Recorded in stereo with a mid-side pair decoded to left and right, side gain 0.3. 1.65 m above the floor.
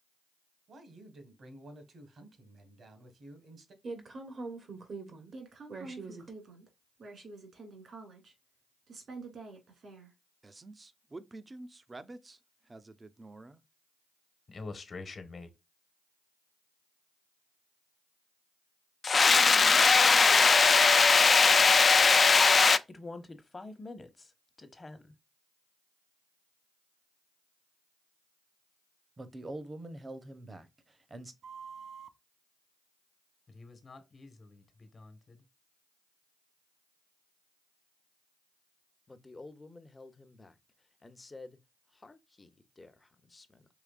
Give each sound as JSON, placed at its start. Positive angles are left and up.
{"t": 0.7, "sound": "a man speaking", "azimuth_deg": -65, "distance_m": 1.4}
{"t": 3.8, "sound": "a woman speaking", "azimuth_deg": -65, "distance_m": 1.1}
{"t": 5.3, "sound": "a woman speaking", "azimuth_deg": -70, "distance_m": 1.9}
{"t": 10.4, "sound": "a man speaking", "azimuth_deg": -30, "distance_m": 0.6}
{"t": 14.5, "sound": "a man speaking", "azimuth_deg": 50, "distance_m": 1.3}
{"t": 19.0, "sound": "a scream", "azimuth_deg": 45, "distance_m": 0.5}
{"t": 22.9, "sound": "a woman speaking", "azimuth_deg": 30, "distance_m": 1.1}
{"t": 29.2, "sound": "a man speaking", "azimuth_deg": -35, "distance_m": 0.9}
{"t": 31.4, "sound": "a flute", "azimuth_deg": -70, "distance_m": 0.5}
{"t": 33.5, "sound": "a man speaking", "azimuth_deg": 45, "distance_m": 1.3}
{"t": 39.1, "sound": "a man speaking", "azimuth_deg": 30, "distance_m": 0.8}